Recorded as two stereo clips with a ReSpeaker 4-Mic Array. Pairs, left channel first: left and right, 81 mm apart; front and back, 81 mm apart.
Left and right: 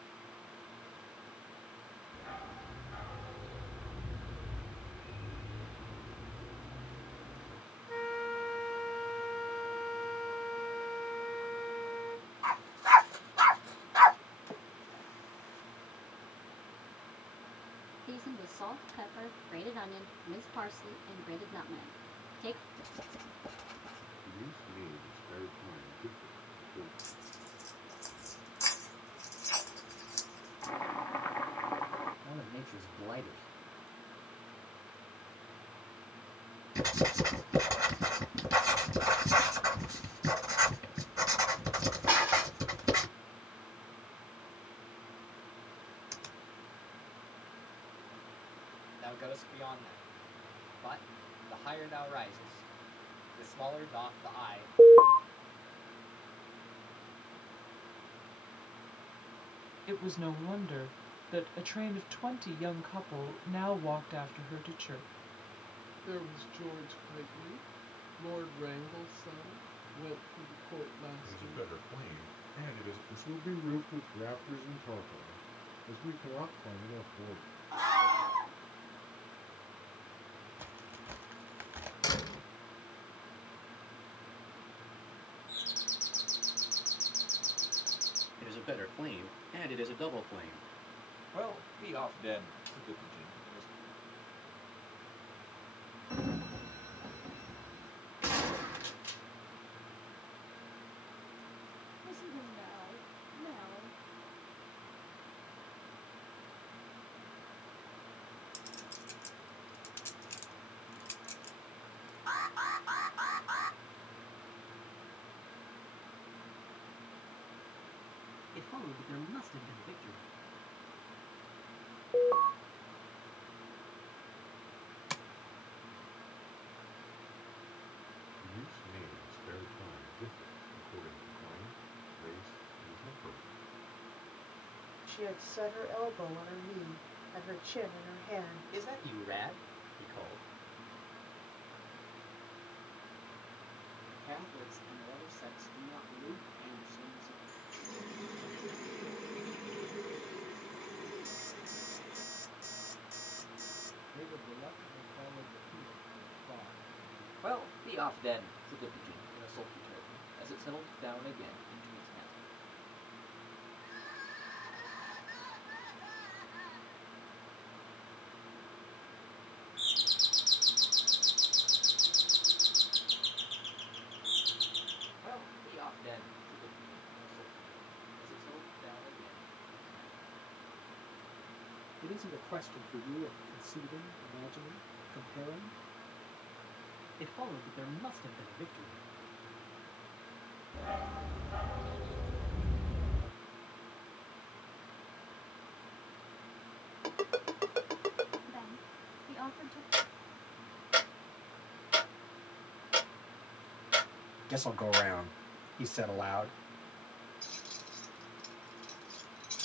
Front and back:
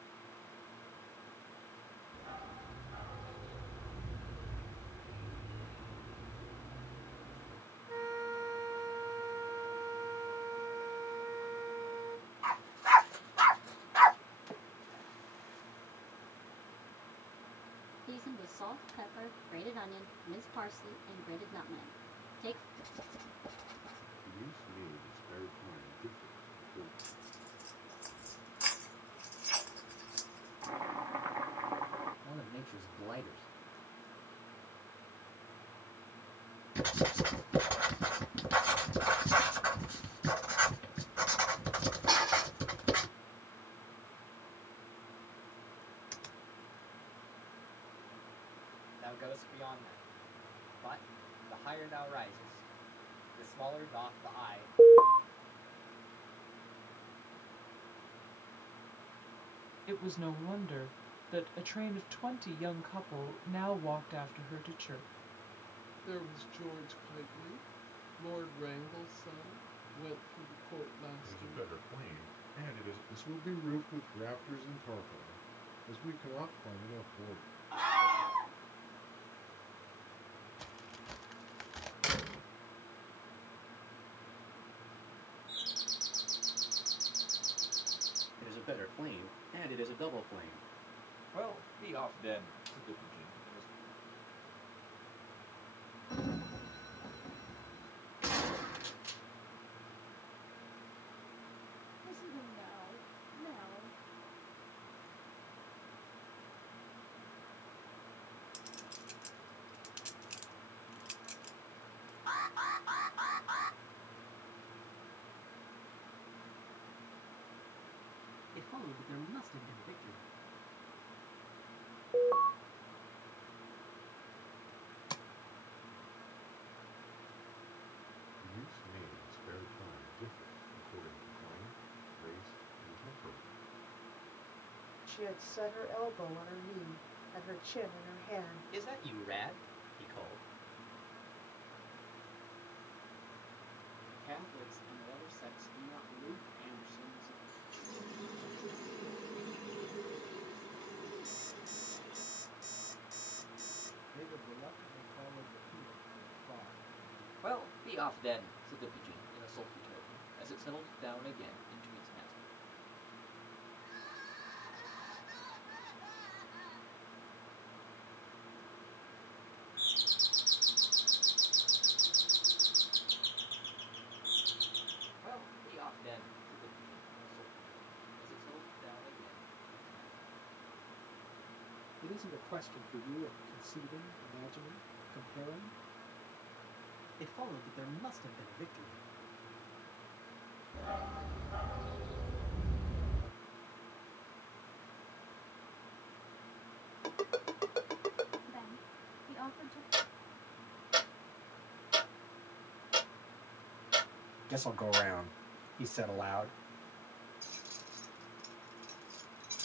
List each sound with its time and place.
2.1 s a dog barking: 170° left, 1.3 m
7.9 s a flute: straight behind, 0.6 m
12.4 s a dog barking: 125° right, 2.0 m
14.5 s a splash: 75° left, 1.1 m
18.1 s a woman speaking: 160° right, 2.5 m
22.8 s writing: 175° right, 2 m
24.2 s a man speaking: 150° right, 2 m
27.0 s tearing paper: 120° left, 1.4 m
30.6 s boiling: 150° left, 0.9 m
32.2 s a man speaking: 120° right, 2.5 m
36.8 s writing: 120° right, 2.5 m
42.1 s dishes clattering: 155° right, 1.8 m
46.1 s a finger snap: 65° right, 1.6 m
49.0 s a man speaking: straight behind, 1.4 m
54.8 s an alarm: 135° right, 1.1 m
59.9 s a woman speaking: 140° right, 1.1 m
66.0 s a woman speaking: 70° right, 1.0 m
71.2 s a man speaking: 130° left, 1.4 m
73.1 s a man speaking: 90° left, 1.8 m
77.7 s a scream: 115° right, 1.6 m
80.6 s a crack: 85° right, 0.6 m
82.0 s a door slam: 100° left, 1.4 m
85.5 s a doorbell: 105° left, 2.5 m
88.4 s a man speaking: straight behind, 1.4 m
91.3 s a man speaking: 160° right, 1.1 m
92.7 s a snare drum: 95° left, 1.2 m
96.1 s a sliding door: 40° right, 0.6 m
98.2 s a gunshot: 135° right, 1.3 m
102.0 s a woman speaking: 120° right, 2 m
108.5 s a clink: 115° left, 0.9 m
112.3 s an alarm: 125° right, 3 m
118.5 s a man speaking: 175° left, 2.5 m
122.1 s an alarm: 145° left, 1.1 m
125.1 s tapping: 5° right, 0.5 m
128.4 s a man speaking: 170° right, 2.5 m
135.1 s a woman speaking: 45° right, 1.2 m
138.7 s a man speaking: 80° right, 1.3 m
144.1 s a woman speaking: 120° right, 2 m
147.5 s a running tap: 175° right, 2.5 m
151.2 s an alarm clock: 145° right, 1.4 m
154.1 s a man speaking: 115° right, 2.0 m
157.4 s a man speaking: 80° right, 1.1 m
163.8 s crying: 140° right, 2.5 m
169.8 s a doorbell: 175° right, 1.9 m
175.2 s a man speaking: 150° left, 1.7 m
182.0 s a man speaking: 170° right, 1.9 m
187.2 s a man speaking: 150° right, 1.9 m
190.7 s a dog barking: 165° right, 1.8 m
197.0 s a ringtone: 40° right, 1.0 m
198.5 s a woman speaking: 25° left, 1.0 m
199.9 s ticking: 160° right, 1.8 m
204.5 s a man speaking: 155° right, 1.5 m
207.4 s keys jangling: 155° left, 0.7 m